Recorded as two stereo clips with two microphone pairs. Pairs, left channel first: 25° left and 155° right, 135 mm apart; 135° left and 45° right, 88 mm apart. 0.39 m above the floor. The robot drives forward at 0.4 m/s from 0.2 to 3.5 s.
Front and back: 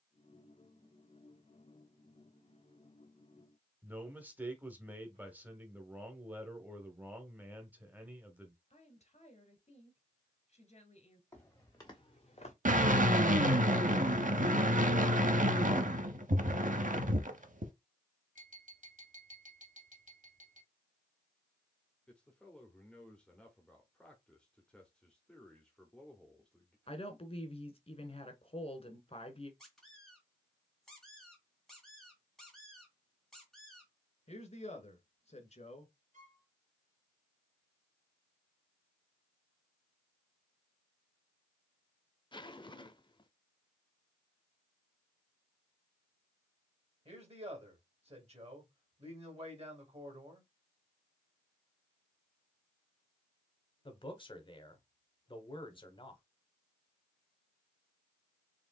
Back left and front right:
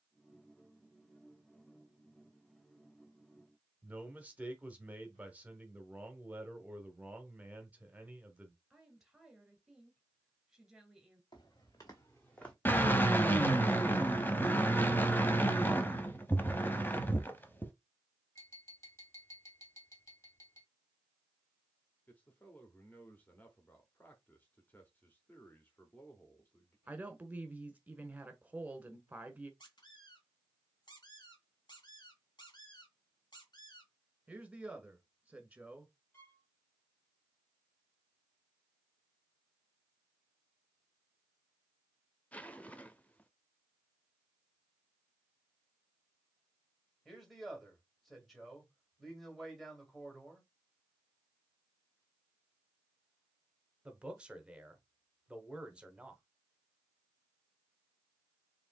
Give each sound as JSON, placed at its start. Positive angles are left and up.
{"t": 3.8, "sound": "a man speaking", "azimuth_deg": -95, "distance_m": 1.0}
{"t": 8.7, "sound": "a woman speaking", "azimuth_deg": 40, "distance_m": 2.0}
{"t": 11.3, "sound": "footsteps", "azimuth_deg": 100, "distance_m": 2.5}
{"t": 12.7, "sound": "a drill", "azimuth_deg": -165, "distance_m": 0.7}
{"t": 18.4, "sound": "tapping", "azimuth_deg": -175, "distance_m": 2.5}
{"t": 22.1, "sound": "a man speaking", "azimuth_deg": 100, "distance_m": 1.0}
{"t": 26.9, "sound": "a woman speaking", "azimuth_deg": 20, "distance_m": 1.2}
{"t": 29.6, "sound": "a squeak", "azimuth_deg": 110, "distance_m": 1.6}
{"t": 34.3, "sound": "a man speaking", "azimuth_deg": 30, "distance_m": 1.4}
{"t": 36.1, "sound": "a violin", "azimuth_deg": -165, "distance_m": 2.5}
{"t": 42.3, "sound": "a zipper", "azimuth_deg": 65, "distance_m": 0.5}
{"t": 47.0, "sound": "a man speaking", "azimuth_deg": -140, "distance_m": 2.0}
{"t": 53.9, "sound": "a man speaking", "azimuth_deg": 25, "distance_m": 1.0}